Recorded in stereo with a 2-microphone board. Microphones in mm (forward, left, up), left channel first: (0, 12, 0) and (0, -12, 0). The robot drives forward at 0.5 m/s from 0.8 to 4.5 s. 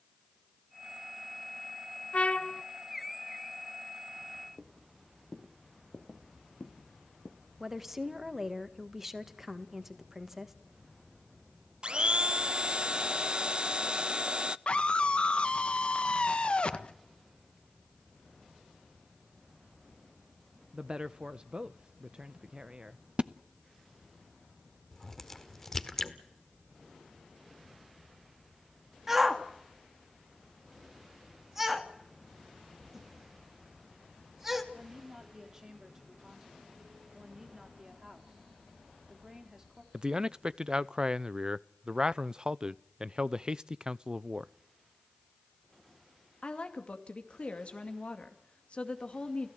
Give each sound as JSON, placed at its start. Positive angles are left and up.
{"t": 2.1, "sound": "a trumpet", "side_deg": 55, "distance_m": 0.8}
{"t": 4.6, "sound": "footsteps", "side_deg": 5, "distance_m": 2.5}
{"t": 7.6, "sound": "a woman speaking", "side_deg": -15, "distance_m": 2.0}
{"t": 11.8, "sound": "a blender", "side_deg": -45, "distance_m": 0.5}
{"t": 14.7, "sound": "a scream", "side_deg": 50, "distance_m": 1.6}
{"t": 20.7, "sound": "a woman speaking", "side_deg": -45, "distance_m": 0.7}
{"t": 23.2, "sound": "a splash", "side_deg": -50, "distance_m": 0.7}
{"t": 24.9, "sound": "a crack", "side_deg": 15, "distance_m": 1.5}
{"t": 29.1, "sound": "a shout", "side_deg": -15, "distance_m": 2.0}
{"t": 34.7, "sound": "a woman speaking", "side_deg": -25, "distance_m": 3.5}
{"t": 39.9, "sound": "a man speaking", "side_deg": -30, "distance_m": 0.6}
{"t": 46.4, "sound": "a woman speaking", "side_deg": 55, "distance_m": 2.5}